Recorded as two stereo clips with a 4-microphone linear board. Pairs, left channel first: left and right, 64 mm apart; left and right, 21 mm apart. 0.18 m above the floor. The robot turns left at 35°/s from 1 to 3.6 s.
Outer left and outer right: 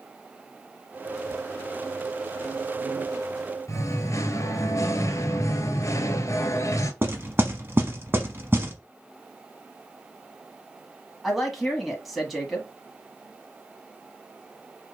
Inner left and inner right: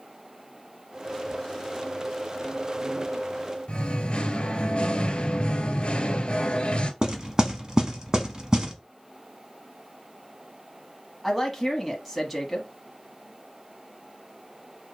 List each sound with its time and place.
3.7 s singing: 55° left (ahead or behind), 0.7 m
7.0 s knocking: 35° right (ahead or behind), 0.9 m
11.2 s a woman speaking: centre (ahead or behind), 1.1 m